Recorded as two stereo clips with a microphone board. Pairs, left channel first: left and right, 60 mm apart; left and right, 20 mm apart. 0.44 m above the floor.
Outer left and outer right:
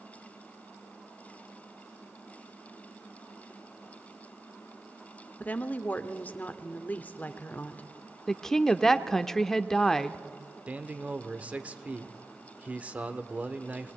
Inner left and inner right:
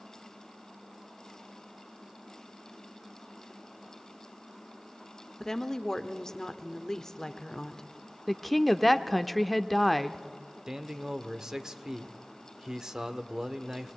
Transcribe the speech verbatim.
But Emily Wharton was not in the least like her aunt. The king of that country had died. Standing over six feet, he saw the bloody knife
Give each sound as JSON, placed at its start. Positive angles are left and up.
{"t": 5.4, "sound": "a woman speaking", "side_deg": 30, "distance_m": 1.0}
{"t": 8.3, "sound": "a woman speaking", "side_deg": 10, "distance_m": 0.7}
{"t": 10.7, "sound": "a man speaking", "side_deg": -25, "distance_m": 1.0}